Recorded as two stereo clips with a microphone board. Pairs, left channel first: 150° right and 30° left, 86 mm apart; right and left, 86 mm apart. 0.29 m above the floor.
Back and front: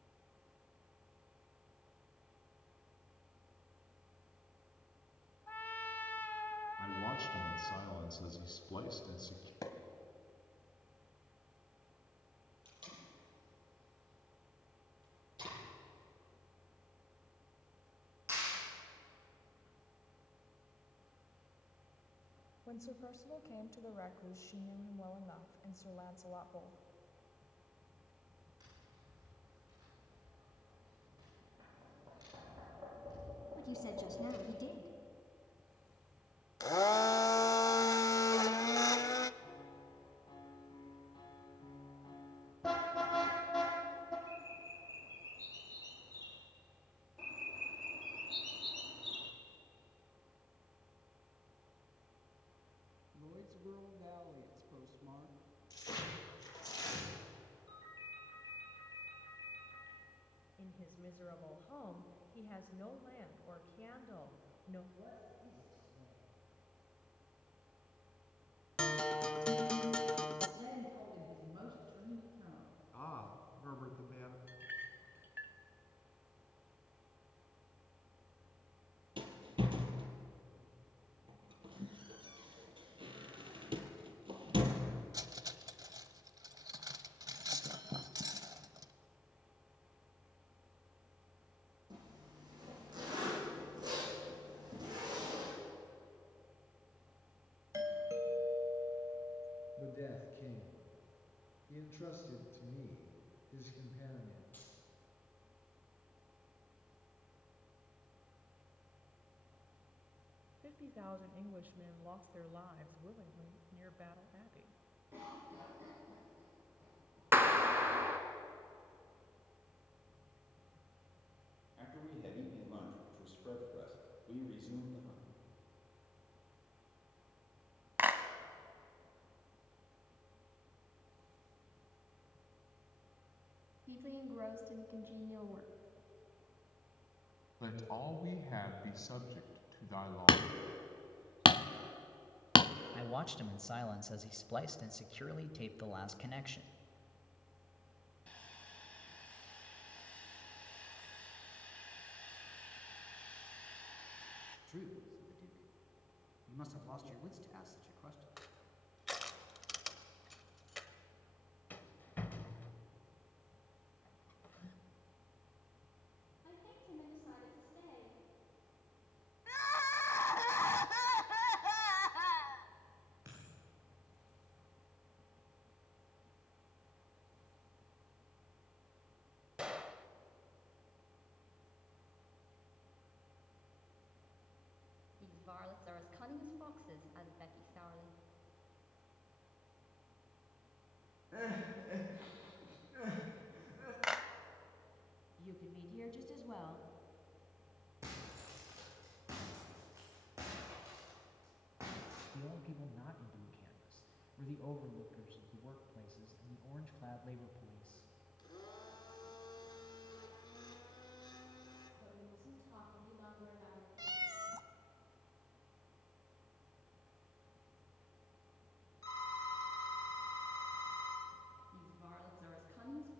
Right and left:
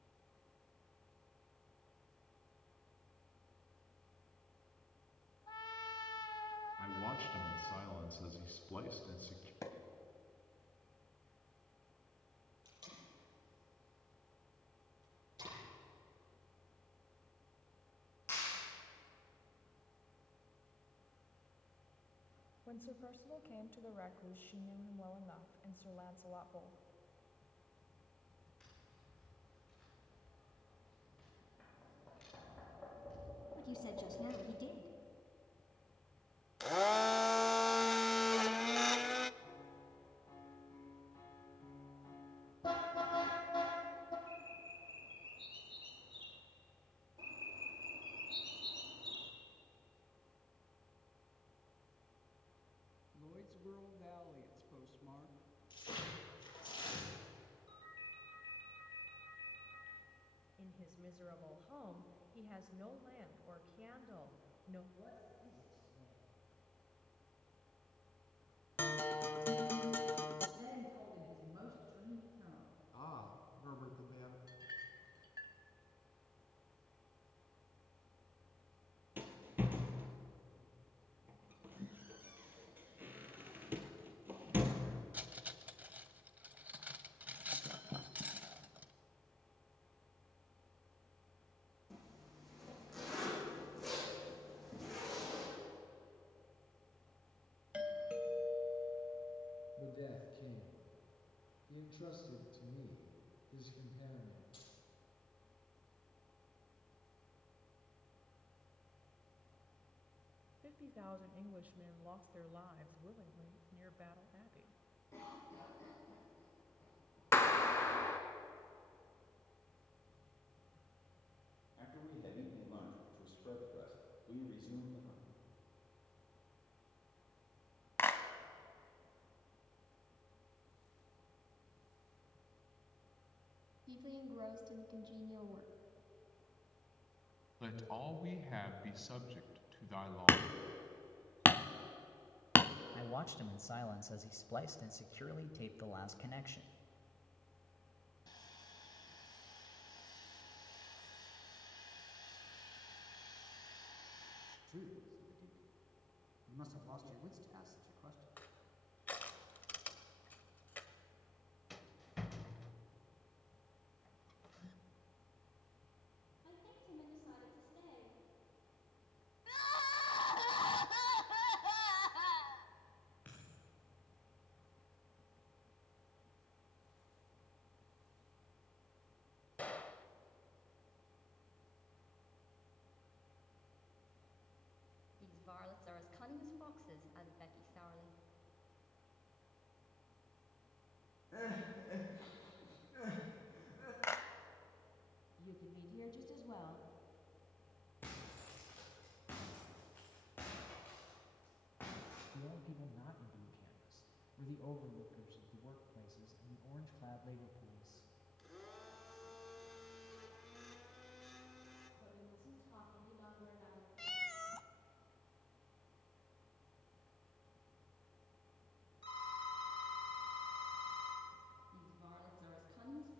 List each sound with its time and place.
5.5 s a trumpet: 85° right, 0.9 m
6.8 s a man speaking: 160° right, 2.5 m
9.6 s a pop: 125° right, 1.7 m
12.7 s tape being pulled: 55° left, 9 m
18.3 s a clap: 30° right, 8 m
22.7 s a woman speaking: 140° right, 1.4 m
28.6 s tapping: 10° right, 6.5 m
33.6 s a woman speaking: 110° right, 3 m
36.6 s a blender: straight behind, 0.6 m
39.4 s a piano: 135° right, 2.5 m
42.6 s a car horn: 65° right, 6 m
44.3 s a bird: 80° left, 5 m
47.2 s a bird: 120° left, 3.5 m
53.1 s a woman speaking: straight ahead, 1.9 m
55.7 s tearing paper: 110° right, 5.5 m
57.7 s a ringtone: 65° left, 4 m
60.6 s a woman speaking: 160° left, 1.4 m
64.9 s a man speaking: straight ahead, 5 m
68.8 s a guitar: 90° right, 0.8 m
70.6 s a woman speaking: 50° left, 4.5 m
72.9 s a man speaking: 80° right, 3 m
74.5 s a clink: 90° left, 1.3 m
79.2 s a rattle: 25° left, 2 m
85.1 s cutlery clinking: 25° left, 0.9 m
91.9 s a zipper: 5° right, 8.5 m
97.7 s a doorbell: 25° left, 2.5 m
99.8 s a man speaking: 90° right, 4.5 m
104.5 s keys jangling: 80° right, 5.5 m
110.6 s a woman speaking: 55° left, 1.0 m
115.1 s a cough: 30° right, 9.5 m
117.3 s a clap: 30° right, 2.5 m
121.8 s a man speaking: 55° right, 8 m
128.0 s a clap: 30° right, 1.4 m
133.9 s a woman speaking: 90° left, 2.5 m
137.6 s a man speaking: 175° left, 2 m
140.3 s hammering: 155° right, 0.6 m
142.9 s a man speaking: 70° right, 1.3 m
148.3 s sawing: 80° right, 1.8 m
154.7 s a man speaking: 115° left, 3 m
158.4 s crushing: 60° right, 1.3 m
161.7 s a rattle: straight behind, 1.1 m
166.4 s a woman speaking: 85° right, 9 m
169.5 s crying: 90° right, 0.6 m
173.2 s a dropped coin: 20° right, 9 m
179.6 s a gunshot: 35° right, 0.9 m
185.2 s a woman speaking: 20° right, 1.5 m
191.3 s crying: 35° right, 5.5 m
194.0 s a clap: 50° right, 1.2 m
195.4 s a woman speaking: 70° right, 3 m
198.0 s breaking glass: 25° right, 9.5 m
202.3 s a man speaking: 80° right, 1.5 m
208.4 s a blender: 175° right, 2.5 m
212.0 s a woman speaking: 30° right, 9 m
214.0 s a cat meowing: 5° right, 0.6 m
219.0 s a phone ringing: 105° right, 4.5 m
221.7 s a woman speaking: 90° left, 4.5 m